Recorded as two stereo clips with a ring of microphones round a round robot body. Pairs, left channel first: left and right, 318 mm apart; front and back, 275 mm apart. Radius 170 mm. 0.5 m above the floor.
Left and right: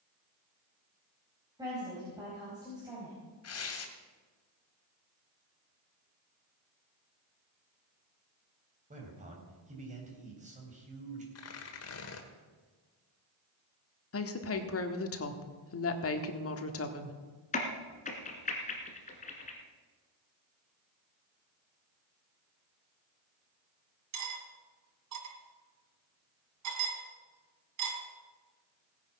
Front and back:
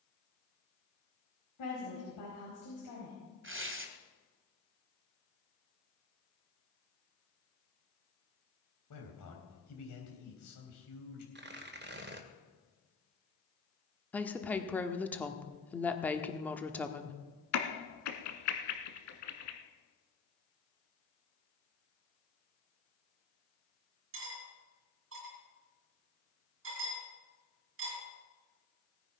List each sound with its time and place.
1.6 s a woman speaking: 10° right, 4 m
3.4 s tearing paper: 135° left, 2 m
8.9 s a man speaking: 20° right, 3.5 m
11.3 s tearing paper: 130° left, 1.6 m
14.1 s a woman speaking: 80° left, 1.5 m
17.5 s a crack: 20° left, 1.7 m
24.1 s cutlery clinking: 130° right, 2.5 m